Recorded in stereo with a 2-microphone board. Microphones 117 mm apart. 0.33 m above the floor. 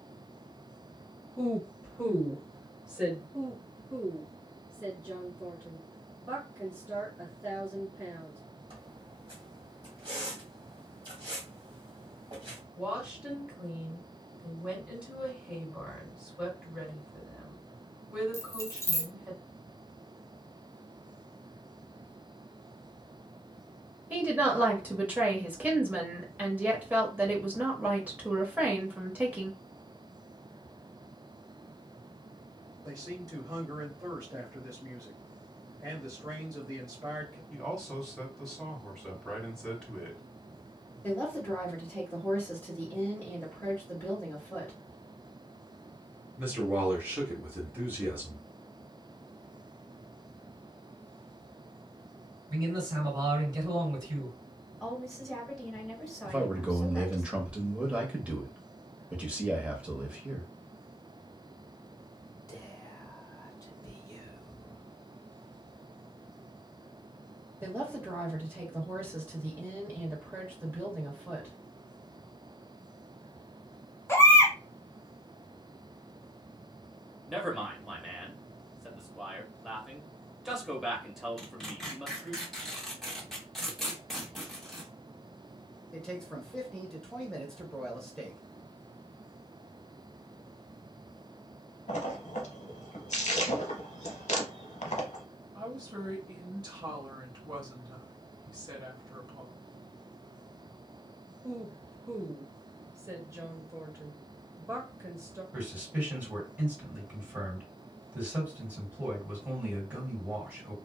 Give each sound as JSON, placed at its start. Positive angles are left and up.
{"t": 1.4, "sound": "a woman speaking", "side_deg": 25, "distance_m": 1.7}
{"t": 3.3, "sound": "a woman speaking", "side_deg": -20, "distance_m": 1.0}
{"t": 8.7, "sound": "a squeak", "side_deg": -50, "distance_m": 1.2}
{"t": 12.8, "sound": "a woman speaking", "side_deg": -10, "distance_m": 1.8}
{"t": 18.3, "sound": "keys jangling", "side_deg": 25, "distance_m": 0.6}
{"t": 24.1, "sound": "a woman speaking", "side_deg": -15, "distance_m": 1.1}
{"t": 32.8, "sound": "a man speaking", "side_deg": -35, "distance_m": 1.3}
{"t": 37.5, "sound": "a man speaking", "side_deg": 5, "distance_m": 1.7}
{"t": 41.0, "sound": "a woman speaking", "side_deg": 15, "distance_m": 1.1}
{"t": 46.4, "sound": "a man speaking", "side_deg": -15, "distance_m": 1.0}
{"t": 52.5, "sound": "a man speaking", "side_deg": -35, "distance_m": 1.9}
{"t": 54.8, "sound": "a woman speaking", "side_deg": 5, "distance_m": 1.7}
{"t": 56.2, "sound": "a man speaking", "side_deg": -10, "distance_m": 0.9}
{"t": 62.5, "sound": "whispering", "side_deg": 30, "distance_m": 0.9}
{"t": 67.6, "sound": "a woman speaking", "side_deg": -20, "distance_m": 1.3}
{"t": 74.1, "sound": "a baby crying", "side_deg": 25, "distance_m": 0.8}
{"t": 77.3, "sound": "a man speaking", "side_deg": 0, "distance_m": 0.9}
{"t": 81.4, "sound": "tearing paper", "side_deg": 0, "distance_m": 1.6}
{"t": 85.9, "sound": "a man speaking", "side_deg": 5, "distance_m": 0.9}
{"t": 91.9, "sound": "a splash", "side_deg": 75, "distance_m": 0.6}
{"t": 95.5, "sound": "a woman speaking", "side_deg": -35, "distance_m": 1.2}
{"t": 101.4, "sound": "a woman speaking", "side_deg": -25, "distance_m": 0.9}
{"t": 105.5, "sound": "a man speaking", "side_deg": -15, "distance_m": 1.9}